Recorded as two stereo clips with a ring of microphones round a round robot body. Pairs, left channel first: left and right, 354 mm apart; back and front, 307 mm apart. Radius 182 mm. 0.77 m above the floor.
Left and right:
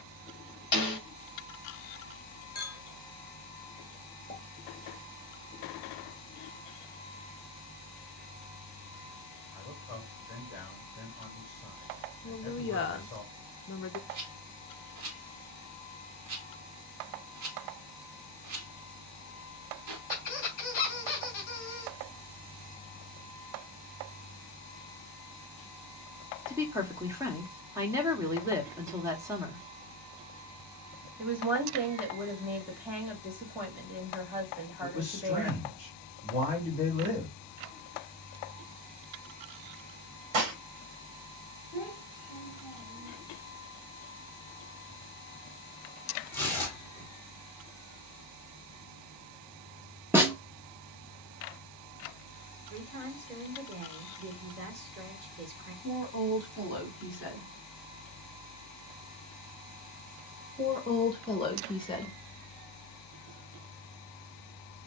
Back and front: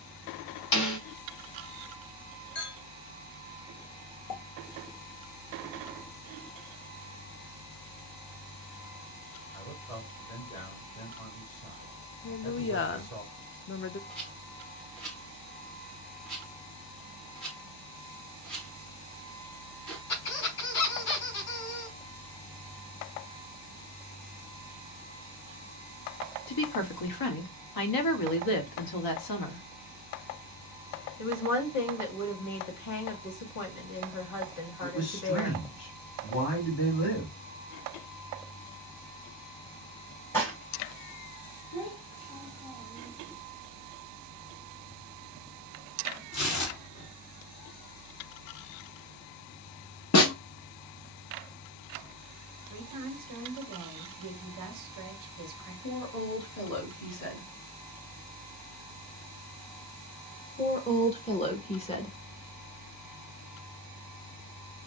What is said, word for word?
Have a cup, then down, then on each side. Add the butter and Hallelujah. salt. Remember the To be perfectly frank, I never really lived until that summer. There was one thing that would have made the pang of disappointment in her husband It harder was to bear. strange. Why did they live? Three times during the day did he thus stretch his cranky. Poor old fellow, he said. Poor old fellow, he said.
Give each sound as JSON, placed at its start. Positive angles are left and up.
{"t": 0.7, "sound": "a snare drum", "azimuth_deg": 155, "distance_m": 2.5}
{"t": 2.5, "sound": "a clink", "azimuth_deg": 170, "distance_m": 1.8}
{"t": 4.3, "sound": "a pop", "azimuth_deg": 155, "distance_m": 1.6}
{"t": 9.5, "sound": "a man speaking", "azimuth_deg": 165, "distance_m": 3.0}
{"t": 12.2, "sound": "a woman speaking", "azimuth_deg": 140, "distance_m": 0.6}
{"t": 14.1, "sound": "a rattle", "azimuth_deg": -90, "distance_m": 1.2}
{"t": 20.1, "sound": "a squeak", "azimuth_deg": 145, "distance_m": 3.0}
{"t": 26.5, "sound": "a woman speaking", "azimuth_deg": -170, "distance_m": 1.1}
{"t": 31.2, "sound": "a woman speaking", "azimuth_deg": -175, "distance_m": 1.8}
{"t": 34.8, "sound": "a man speaking", "azimuth_deg": 145, "distance_m": 2.5}
{"t": 40.3, "sound": "dishes clattering", "azimuth_deg": -95, "distance_m": 1.2}
{"t": 41.7, "sound": "a child speaking", "azimuth_deg": 155, "distance_m": 2.5}
{"t": 46.3, "sound": "tearing paper", "azimuth_deg": 175, "distance_m": 1.8}
{"t": 50.1, "sound": "a snare drum", "azimuth_deg": -170, "distance_m": 1.1}
{"t": 52.7, "sound": "a woman speaking", "azimuth_deg": -30, "distance_m": 1.3}
{"t": 55.8, "sound": "a woman speaking", "azimuth_deg": 150, "distance_m": 2.5}
{"t": 60.6, "sound": "a woman speaking", "azimuth_deg": 145, "distance_m": 1.0}